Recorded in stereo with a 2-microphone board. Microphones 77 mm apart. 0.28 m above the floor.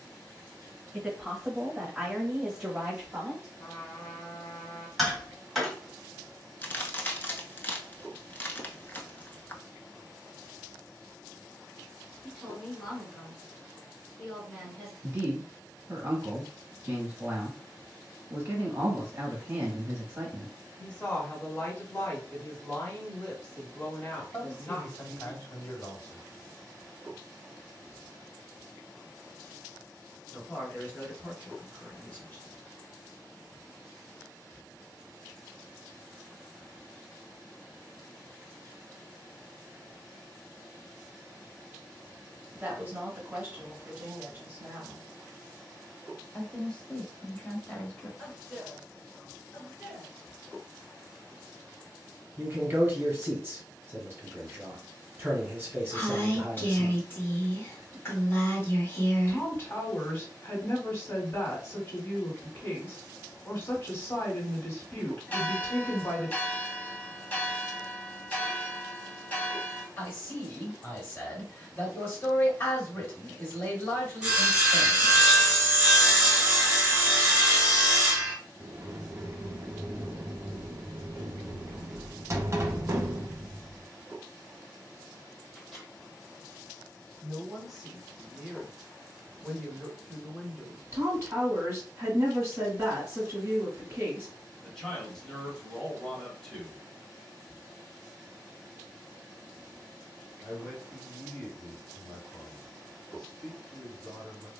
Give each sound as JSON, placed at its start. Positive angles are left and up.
{"t": 0.9, "sound": "a woman speaking", "side_deg": -5, "distance_m": 1.4}
{"t": 3.6, "sound": "a trumpet", "side_deg": 40, "distance_m": 1.5}
{"t": 5.0, "sound": "tapping", "side_deg": 5, "distance_m": 1.4}
{"t": 6.6, "sound": "a crack", "side_deg": 25, "distance_m": 0.6}
{"t": 12.2, "sound": "a woman speaking", "side_deg": 0, "distance_m": 1.7}
{"t": 15.0, "sound": "a man speaking", "side_deg": -25, "distance_m": 1.0}
{"t": 20.8, "sound": "a woman speaking", "side_deg": 15, "distance_m": 1.5}
{"t": 24.3, "sound": "a man speaking", "side_deg": 35, "distance_m": 1.7}
{"t": 30.3, "sound": "a man speaking", "side_deg": 20, "distance_m": 1.5}
{"t": 42.5, "sound": "a woman speaking", "side_deg": -25, "distance_m": 1.0}
{"t": 46.3, "sound": "a woman speaking", "side_deg": 15, "distance_m": 0.9}
{"t": 48.2, "sound": "a woman speaking", "side_deg": 0, "distance_m": 1.6}
{"t": 52.4, "sound": "a man speaking", "side_deg": -30, "distance_m": 1.2}
{"t": 55.9, "sound": "a woman speaking", "side_deg": 30, "distance_m": 1.4}
{"t": 59.3, "sound": "a woman speaking", "side_deg": 30, "distance_m": 1.4}
{"t": 65.3, "sound": "a bell", "side_deg": 20, "distance_m": 0.7}
{"t": 70.0, "sound": "a man speaking", "side_deg": 30, "distance_m": 1.8}
{"t": 74.2, "sound": "sawing", "side_deg": -20, "distance_m": 1.5}
{"t": 78.6, "sound": "a sliding door", "side_deg": -35, "distance_m": 0.5}
{"t": 85.5, "sound": "a microwave", "side_deg": 0, "distance_m": 1.3}
{"t": 87.2, "sound": "a woman speaking", "side_deg": -5, "distance_m": 1.0}
{"t": 90.9, "sound": "a woman speaking", "side_deg": -30, "distance_m": 1.1}
{"t": 94.6, "sound": "a man speaking", "side_deg": 5, "distance_m": 1.2}
{"t": 100.4, "sound": "a man speaking", "side_deg": 10, "distance_m": 1.6}